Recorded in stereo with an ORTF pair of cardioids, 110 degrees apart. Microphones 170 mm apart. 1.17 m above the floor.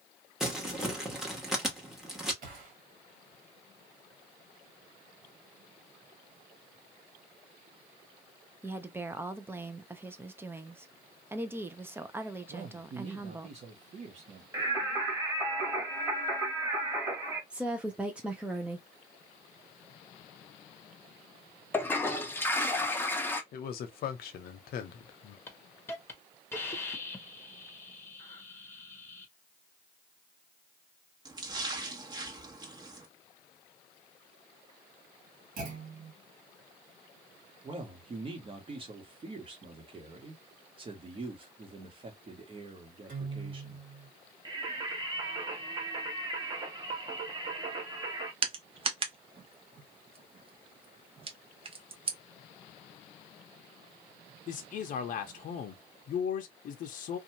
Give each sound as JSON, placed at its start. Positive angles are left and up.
{"t": 0.4, "sound": "crumpling", "azimuth_deg": 0, "distance_m": 1.2}
{"t": 2.4, "sound": "a gunshot", "azimuth_deg": -55, "distance_m": 1.6}
{"t": 8.6, "sound": "a woman speaking", "azimuth_deg": -15, "distance_m": 0.6}
{"t": 12.5, "sound": "a man speaking", "azimuth_deg": -45, "distance_m": 0.9}
{"t": 14.5, "sound": "singing", "azimuth_deg": -20, "distance_m": 1.6}
{"t": 17.5, "sound": "a woman speaking", "azimuth_deg": -5, "distance_m": 0.6}
{"t": 21.7, "sound": "a toilet flushing", "azimuth_deg": 10, "distance_m": 0.6}
{"t": 23.5, "sound": "a man speaking", "azimuth_deg": 60, "distance_m": 0.8}
{"t": 25.5, "sound": "a hiss", "azimuth_deg": 15, "distance_m": 1.1}
{"t": 31.2, "sound": "a splash", "azimuth_deg": -25, "distance_m": 1.2}
{"t": 35.6, "sound": "a clunk", "azimuth_deg": -55, "distance_m": 1.9}
{"t": 37.6, "sound": "a man speaking", "azimuth_deg": -35, "distance_m": 1.4}
{"t": 43.1, "sound": "a guitar", "azimuth_deg": -55, "distance_m": 1.7}
{"t": 44.5, "sound": "singing", "azimuth_deg": -25, "distance_m": 1.3}
{"t": 48.4, "sound": "crushing", "azimuth_deg": -35, "distance_m": 0.8}
{"t": 54.5, "sound": "a man speaking", "azimuth_deg": 50, "distance_m": 0.7}